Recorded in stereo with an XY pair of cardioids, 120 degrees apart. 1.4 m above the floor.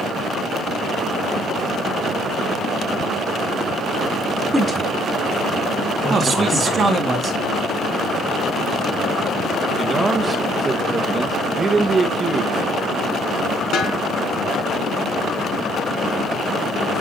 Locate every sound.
4.5 s a woman speaking: 20° right, 3.5 m; by 7.0 s 10° right, 5 m
6.1 s a man speaking: 35° right, 2.5 m
9.8 s a man speaking: 20° right, 1.7 m
13.7 s a snare drum: 60° left, 4 m